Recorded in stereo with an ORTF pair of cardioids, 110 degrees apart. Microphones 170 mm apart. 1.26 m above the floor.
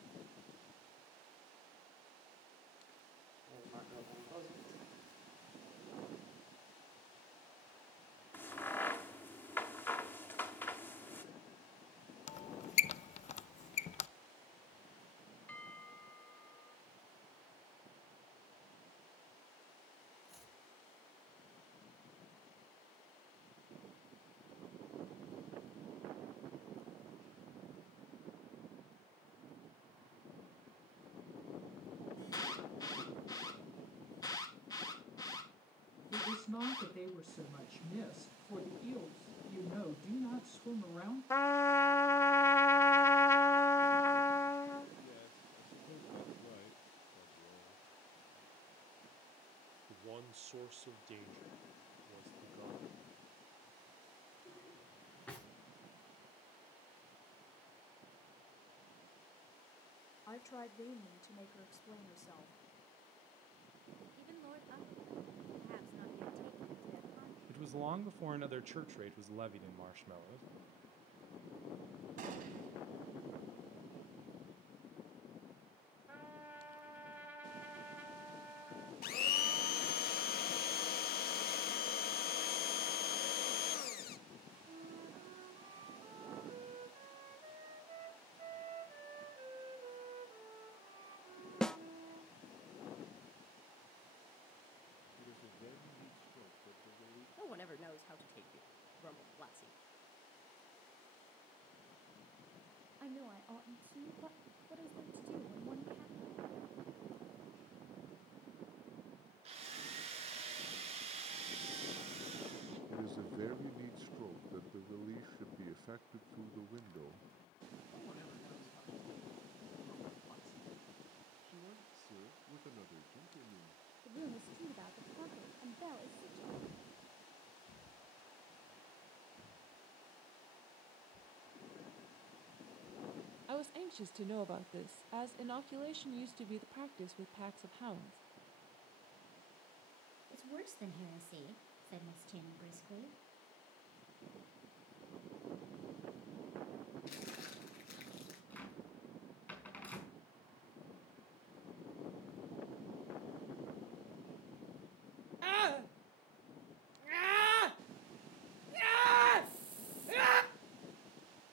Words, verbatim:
It was not that they were so much missed, for the eels, you know, do not swim around. Yes, that's right. The one source of danger was the garden. I tried vainly to make her explain herself. Even Lord Upton, perhaps not yet taken into that contract. It was long before another church rate was levied in Marshmallows. No one ever knows how to take you, grumbled Blatzy. I know I oughtn't to, but what is there to do when one can't? It is a very neat stroke that the release should be effected through the window. No one ever knows how to take you, grumbled Blatzy. She went, sir, with another gentleman. The room is strewn about the carpet, and Belle is sitting. I was anxious to know about this, as inoculation used to be the practice with packs of hounds. It's worse than heresy, said Miss Tin briskly.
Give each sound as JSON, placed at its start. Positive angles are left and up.
{"t": 3.5, "sound": "writing", "azimuth_deg": -25, "distance_m": 3.0}
{"t": 8.3, "sound": "a crack", "azimuth_deg": 10, "distance_m": 1.7}
{"t": 12.3, "sound": "a squeak", "azimuth_deg": 45, "distance_m": 0.6}
{"t": 15.5, "sound": "a bell", "azimuth_deg": 10, "distance_m": 2.5}
{"t": 20.3, "sound": "chopping", "azimuth_deg": 0, "distance_m": 2.5}
{"t": 32.2, "sound": "an alarm", "azimuth_deg": 25, "distance_m": 3.5}
{"t": 36.1, "sound": "a woman speaking", "azimuth_deg": 10, "distance_m": 10.0}
{"t": 41.3, "sound": "a trumpet", "azimuth_deg": 15, "distance_m": 0.6}
{"t": 45.0, "sound": "a man speaking", "azimuth_deg": 60, "distance_m": 0.8}
{"t": 49.9, "sound": "a man speaking", "azimuth_deg": -40, "distance_m": 0.7}
{"t": 54.5, "sound": "a drawer", "azimuth_deg": 10, "distance_m": 9.5}
{"t": 60.3, "sound": "a woman speaking", "azimuth_deg": 20, "distance_m": 1.9}
{"t": 64.2, "sound": "a woman speaking", "azimuth_deg": -60, "distance_m": 1.5}
{"t": 67.5, "sound": "a man speaking", "azimuth_deg": -45, "distance_m": 1.0}
{"t": 72.2, "sound": "a gunshot", "azimuth_deg": -55, "distance_m": 5.0}
{"t": 76.1, "sound": "a trumpet", "azimuth_deg": -10, "distance_m": 5.5}
{"t": 79.0, "sound": "a blender", "azimuth_deg": 65, "distance_m": 1.2}
{"t": 84.7, "sound": "a flute", "azimuth_deg": -35, "distance_m": 7.5}
{"t": 91.6, "sound": "a snare drum", "azimuth_deg": 5, "distance_m": 0.6}
{"t": 95.2, "sound": "a man speaking", "azimuth_deg": 40, "distance_m": 1.6}
{"t": 97.4, "sound": "a woman speaking", "azimuth_deg": 10, "distance_m": 1.3}
{"t": 103.0, "sound": "a woman speaking", "azimuth_deg": -10, "distance_m": 1.4}
{"t": 109.4, "sound": "a drill", "azimuth_deg": -40, "distance_m": 7.0}
{"t": 112.9, "sound": "a man speaking", "azimuth_deg": -25, "distance_m": 0.6}
{"t": 117.9, "sound": "a woman speaking", "azimuth_deg": 20, "distance_m": 10.0}
{"t": 121.4, "sound": "a man speaking", "azimuth_deg": -45, "distance_m": 1.0}
{"t": 124.0, "sound": "a woman speaking", "azimuth_deg": -25, "distance_m": 0.7}
{"t": 126.5, "sound": "breathing", "azimuth_deg": 55, "distance_m": 0.8}
{"t": 133.5, "sound": "a woman speaking", "azimuth_deg": -35, "distance_m": 0.6}
{"t": 140.3, "sound": "a woman speaking", "azimuth_deg": -55, "distance_m": 1.8}
{"t": 147.1, "sound": "crumpling", "azimuth_deg": 65, "distance_m": 8.0}
{"t": 148.5, "sound": "a cupboard door", "azimuth_deg": 10, "distance_m": 5.5}
{"t": 155.4, "sound": "a scream", "azimuth_deg": -65, "distance_m": 1.1}
{"t": 159.4, "sound": "a hiss", "azimuth_deg": -30, "distance_m": 2.5}